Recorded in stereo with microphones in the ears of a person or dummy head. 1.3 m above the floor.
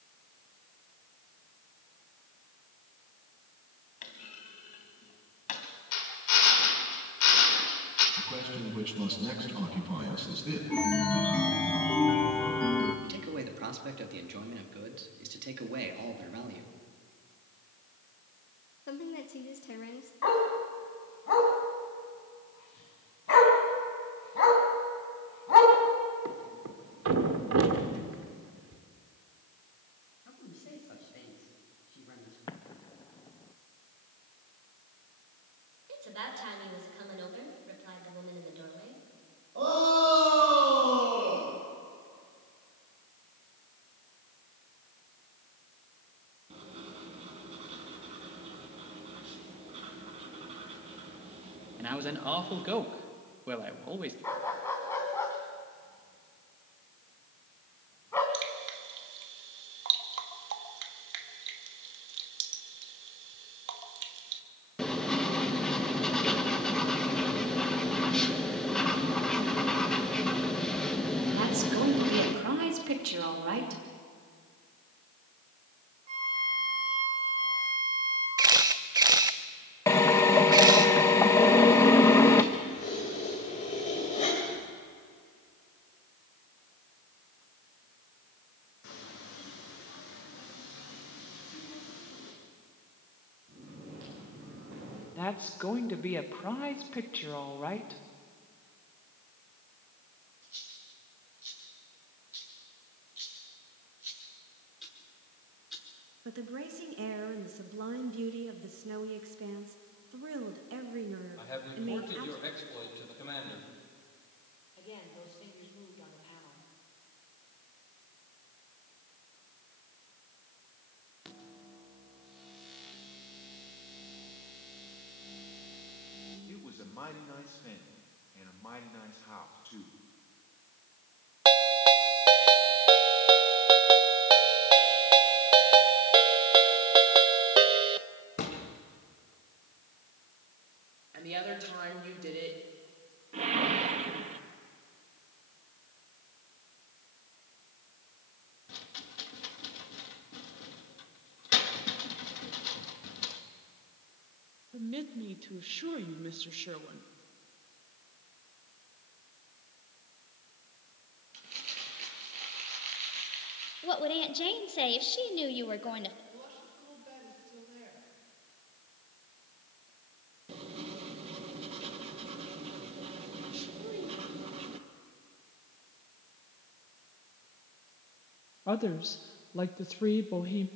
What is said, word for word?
The question which must next occupy us is this. To take away the prospect of the enjoyment of goods is to take away all their value. Something that seizes tyrants. How can you say such things? She remembers. It's about time you was a-comin' over, replied the woman in the doorway. Oh! And I was an awful goke. Well, I always... That's going to be a prize picture, all right. That's going to be a prize picture, all right. But the bracing air and the sublime beauty of the snowy expanse thrilled every nerve. I have reported your exploit to the commander. Again, those fingers moved on the panel. It was a mighty nice family, and a mighty nice house, too. And the other time you did it... Permit me to assure you, Mister Sherwin. What would Aunt Jane say if she knew you were going to... The luscious little bed is still there. Others, like the three Bohemians,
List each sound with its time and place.
4.0 s a clunk: 40° left (ahead or behind), 2 m
5.9 s a drill: 85° left, 3.5 m
8.2 s a man speaking: 20° right (ahead or behind), 9 m
10.7 s a chime: 5° left (ahead or behind), 1.5 m
13.0 s a man speaking: 55° right (ahead or behind), 2.5 m
18.9 s a woman speaking: 50° left (ahead or behind), 1.3 m
20.2 s a dog barking: 75° left (ahead or behind), 4.5 m
26.2 s a thud: 70° right (ahead or behind), 1.9 m
30.2 s a man speaking: 60° left (ahead or behind), 5.5 m
32.5 s an explosion: 15° left (ahead or behind), 0.6 m
35.9 s a woman speaking: 75° right (ahead or behind), 4.5 m
39.5 s a shout: 60° right (ahead or behind), 7 m
46.5 s writing: 35° right (ahead or behind), 3.5 m
51.8 s a man speaking: 10° right (ahead or behind), 1.9 m
54.2 s a dog barking: 15° left (ahead or behind), 2.5 m
58.3 s dripping: 65° right (ahead or behind), 1.7 m
64.8 s writing: 5° left (ahead or behind), 1.5 m
71.3 s a woman speaking: 70° right (ahead or behind), 3 m
76.1 s a violin: 35° right (ahead or behind), 3 m
78.4 s a camera shutter: 20° right (ahead or behind), 0.5 m
79.9 s a drill: 15° left (ahead or behind), 1.0 m
82.5 s keys jangling: 35° left (ahead or behind), 4 m
88.8 s footsteps: 70° left (ahead or behind), 5.5 m
93.5 s snoring: 70° right (ahead or behind), 7.5 m
95.2 s a woman speaking: 10° left (ahead or behind), 1.3 m
100.4 s a dropped coin: 10° right (ahead or behind), 6.5 m
104.8 s ticking: centre (ahead or behind), 4.5 m
106.2 s a woman speaking: 65° right (ahead or behind), 1.5 m
111.4 s a man speaking: 15° left (ahead or behind), 5.5 m
114.8 s a woman speaking: 25° left (ahead or behind), 3.5 m
121.2 s a microwave: centre (ahead or behind), 3 m
126.5 s a man speaking: 10° left (ahead or behind), 2.5 m
131.4 s a ringtone: 25° right (ahead or behind), 0.7 m
138.4 s a thud: 45° left (ahead or behind), 3 m
141.1 s a woman speaking: 50° right (ahead or behind), 2.5 m
143.3 s a whoosh: 35° right (ahead or behind), 1.2 m
148.7 s a rattle: 75° left (ahead or behind), 1.3 m
154.7 s a woman speaking: 35° right (ahead or behind), 1.4 m
161.3 s crumpling: 40° right (ahead or behind), 5 m
163.8 s a woman speaking: 30° left (ahead or behind), 1.3 m
166.3 s a woman speaking: 45° right (ahead or behind), 6.5 m
170.5 s writing: 30° right (ahead or behind), 1.3 m
173.8 s a child speaking: 45° right (ahead or behind), 2.5 m
178.7 s a woman speaking: 15° left (ahead or behind), 0.6 m